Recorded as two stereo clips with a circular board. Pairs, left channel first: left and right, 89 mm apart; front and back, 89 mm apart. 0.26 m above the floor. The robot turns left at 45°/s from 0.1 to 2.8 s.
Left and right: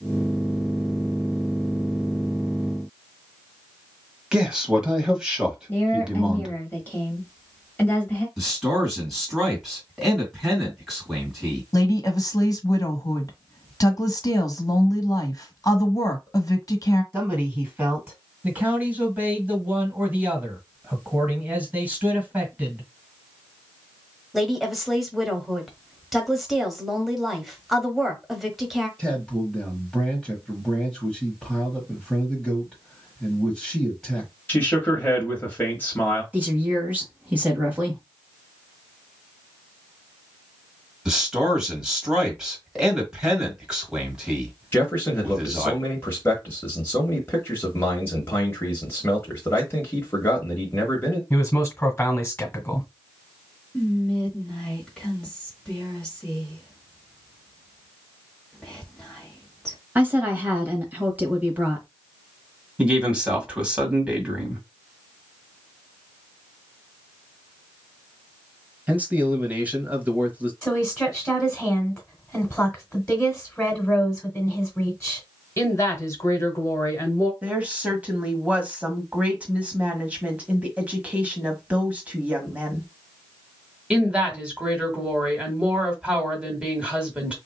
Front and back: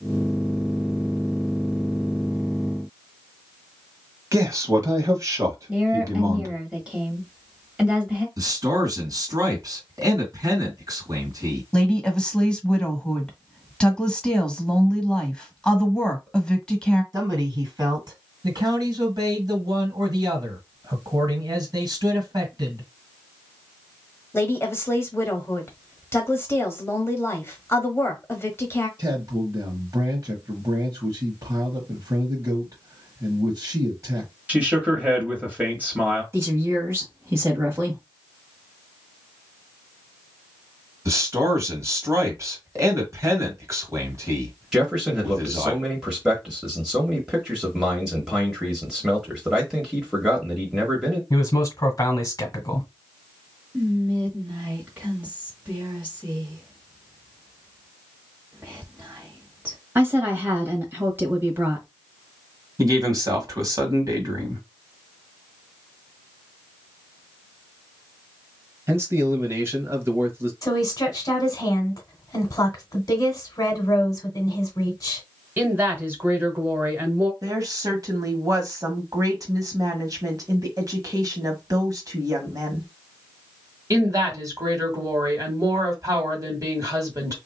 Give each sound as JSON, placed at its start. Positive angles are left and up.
{"t": 4.3, "sound": "a man speaking", "azimuth_deg": -165, "distance_m": 1.3}
{"t": 5.7, "sound": "a woman speaking", "azimuth_deg": 125, "distance_m": 1.4}
{"t": 8.4, "sound": "a man speaking", "azimuth_deg": -175, "distance_m": 2.0}
{"t": 11.7, "sound": "a woman speaking", "azimuth_deg": 75, "distance_m": 1.3}
{"t": 17.1, "sound": "a man speaking", "azimuth_deg": -155, "distance_m": 2.0}
{"t": 18.4, "sound": "a man speaking", "azimuth_deg": -155, "distance_m": 2.0}
{"t": 24.3, "sound": "a woman speaking", "azimuth_deg": -5, "distance_m": 1.2}
{"t": 29.0, "sound": "a man speaking", "azimuth_deg": 175, "distance_m": 1.1}
{"t": 34.5, "sound": "a man speaking", "azimuth_deg": 130, "distance_m": 1.3}
{"t": 36.3, "sound": "a woman speaking", "azimuth_deg": -145, "distance_m": 1.4}
{"t": 41.0, "sound": "a man speaking", "azimuth_deg": -165, "distance_m": 1.5}
{"t": 44.7, "sound": "a man speaking", "azimuth_deg": 105, "distance_m": 1.2}
{"t": 51.3, "sound": "a man speaking", "azimuth_deg": 25, "distance_m": 1.4}
{"t": 53.7, "sound": "whispering", "azimuth_deg": 155, "distance_m": 1.5}
{"t": 60.0, "sound": "a woman speaking", "azimuth_deg": -140, "distance_m": 1.3}
{"t": 62.8, "sound": "a man speaking", "azimuth_deg": -160, "distance_m": 1.5}
{"t": 68.9, "sound": "a man speaking", "azimuth_deg": -145, "distance_m": 1.2}
{"t": 70.6, "sound": "a woman speaking", "azimuth_deg": 15, "distance_m": 1.3}
{"t": 75.6, "sound": "a woman speaking", "azimuth_deg": 125, "distance_m": 1.7}
{"t": 77.4, "sound": "a woman speaking", "azimuth_deg": -155, "distance_m": 1.4}
{"t": 83.9, "sound": "a woman speaking", "azimuth_deg": -160, "distance_m": 1.9}